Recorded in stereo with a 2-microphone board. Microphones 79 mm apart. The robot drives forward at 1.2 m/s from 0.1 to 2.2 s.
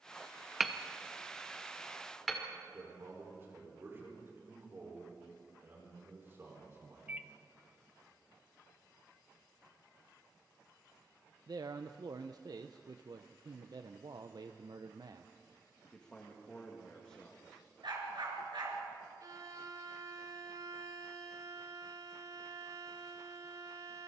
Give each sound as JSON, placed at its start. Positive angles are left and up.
{"t": 0.6, "sound": "hammering", "side_deg": 0, "distance_m": 1.1}
{"t": 2.7, "sound": "a man speaking", "side_deg": -30, "distance_m": 5.0}
{"t": 7.1, "sound": "a microwave", "side_deg": -25, "distance_m": 0.8}
{"t": 11.5, "sound": "a man speaking", "side_deg": -55, "distance_m": 0.6}
{"t": 15.8, "sound": "a man speaking", "side_deg": 15, "distance_m": 2.0}
{"t": 17.8, "sound": "a dog barking", "side_deg": -75, "distance_m": 4.5}
{"t": 19.2, "sound": "a violin", "side_deg": -45, "distance_m": 1.7}